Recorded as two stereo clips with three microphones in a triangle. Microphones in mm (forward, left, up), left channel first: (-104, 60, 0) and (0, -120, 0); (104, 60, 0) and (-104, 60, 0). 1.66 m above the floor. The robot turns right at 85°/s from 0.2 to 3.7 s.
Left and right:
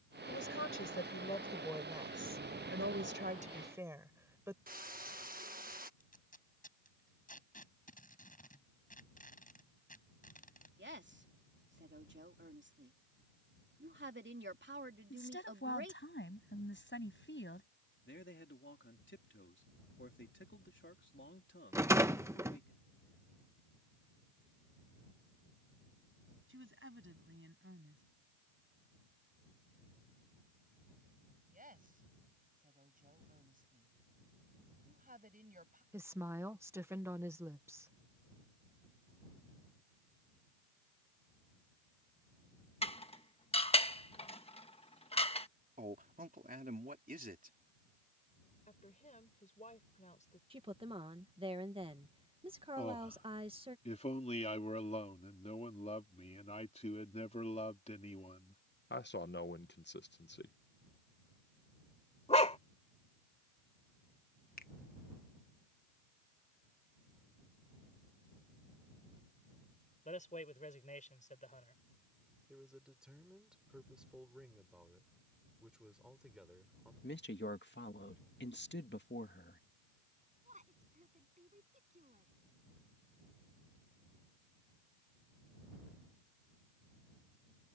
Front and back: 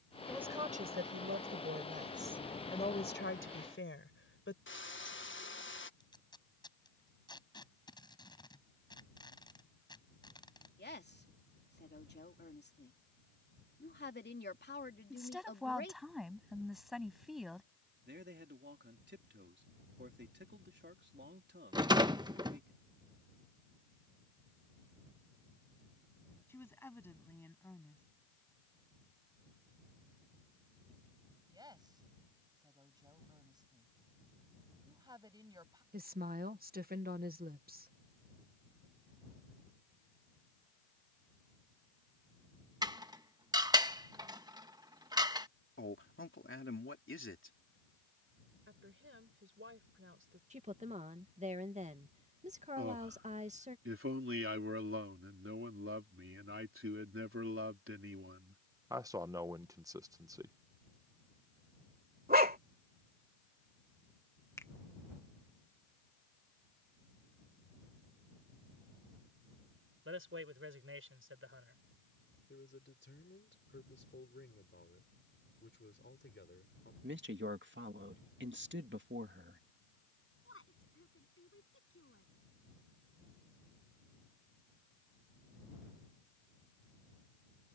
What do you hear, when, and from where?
0.3 s a woman speaking: 85° left; by 4.6 s 20° left
4.7 s frying: 15° right
6.0 s tape being pulled: 70° left
10.8 s a woman speaking: 35° right
15.1 s a woman speaking: 90° left
18.1 s a man speaking: 145° left
21.7 s a rattle: 130° right
26.5 s a woman speaking: 80° right
31.5 s a woman speaking: 110° right
35.9 s a woman speaking: 140° right
42.8 s dishes clattering: 130° left
45.8 s a man speaking: 15° right
48.7 s a woman speaking: 175° left
50.5 s a woman speaking: 125° right
52.8 s a man speaking: straight behind
58.9 s a man speaking: 110° left
62.3 s a dog barking: 165° left
64.6 s a finger snap: 80° left
70.0 s a man speaking: 175° left
72.5 s a man speaking: 25° left
77.0 s a woman speaking: 150° left
80.5 s a woman speaking: 5° right